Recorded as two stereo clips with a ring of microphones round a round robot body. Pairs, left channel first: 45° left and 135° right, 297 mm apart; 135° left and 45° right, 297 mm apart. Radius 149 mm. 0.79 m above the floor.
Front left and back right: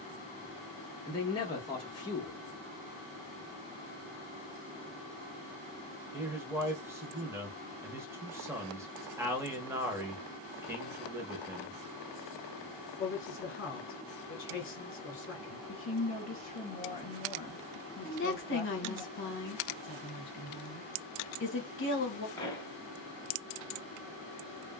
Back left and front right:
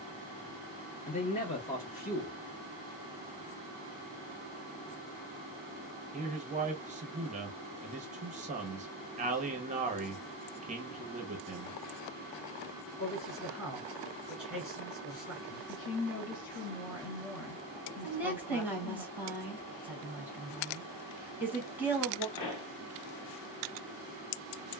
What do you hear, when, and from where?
1.1 s a man speaking: 105° left, 0.9 m
6.1 s a man speaking: 65° right, 0.7 m
13.0 s a man speaking: 40° left, 1.2 m
15.7 s a woman speaking: 105° left, 1.5 m
18.0 s a woman speaking: 35° left, 1.2 m
22.4 s a pop: 125° left, 1.1 m